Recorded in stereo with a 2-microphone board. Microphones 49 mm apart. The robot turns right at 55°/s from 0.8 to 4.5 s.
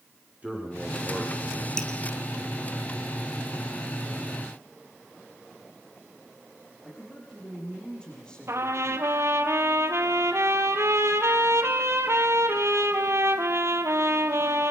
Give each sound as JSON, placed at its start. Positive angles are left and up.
{"t": 0.4, "sound": "a man speaking", "azimuth_deg": -155, "distance_m": 6.0}
{"t": 1.8, "sound": "dripping", "side_deg": 15, "distance_m": 1.9}
{"t": 6.8, "sound": "a man speaking", "side_deg": 15, "distance_m": 7.0}
{"t": 8.5, "sound": "a trumpet", "side_deg": -60, "distance_m": 1.9}